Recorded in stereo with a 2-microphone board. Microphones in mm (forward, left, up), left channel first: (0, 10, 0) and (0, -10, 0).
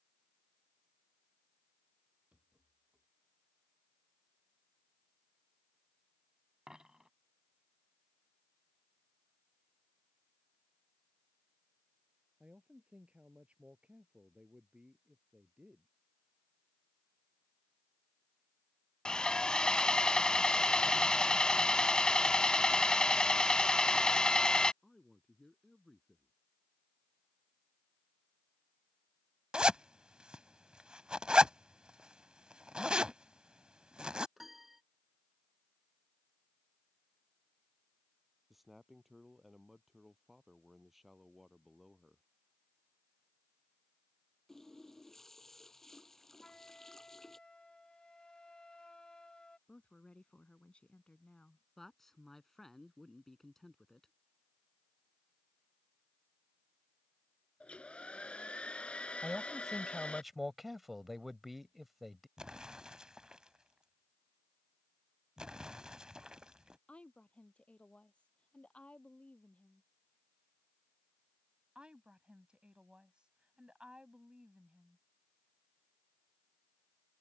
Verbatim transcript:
I often think how much more careful they would be if they did. I want to hear everything. The snapping turtle and a mud turtle father were in the shallow water below her. Both were ready for her when she entered now. But my friend wouldn't be content with it. I often think how much more careful they would be if they did. I brought him to Edelweiss, and I believe in him. I brought him to Edelweiss, and I believe in him.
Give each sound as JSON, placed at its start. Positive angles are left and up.
{"t": 2.3, "sound": "a rattle", "side_deg": -65}
{"t": 6.7, "sound": "a dropped coin", "side_deg": -35}
{"t": 12.4, "sound": "a man speaking", "side_deg": -70}
{"t": 19.1, "sound": "sawing", "side_deg": 45}
{"t": 24.8, "sound": "a man speaking", "side_deg": 20}
{"t": 29.5, "sound": "a zipper", "side_deg": -50}
{"t": 34.4, "sound": "a piano", "side_deg": -10}
{"t": 38.5, "sound": "a man speaking", "side_deg": -5}
{"t": 44.5, "sound": "a running tap", "side_deg": 20}
{"t": 46.4, "sound": "a flute", "side_deg": 40}
{"t": 49.7, "sound": "a woman speaking", "side_deg": 65}
{"t": 51.8, "sound": "a man speaking", "side_deg": 15}
{"t": 57.6, "sound": "a hair dryer", "side_deg": 70}
{"t": 59.2, "sound": "a man speaking", "side_deg": -10}
{"t": 62.4, "sound": "an explosion", "side_deg": -40}
{"t": 66.9, "sound": "a woman speaking", "side_deg": 80}
{"t": 71.8, "sound": "a woman speaking", "side_deg": -55}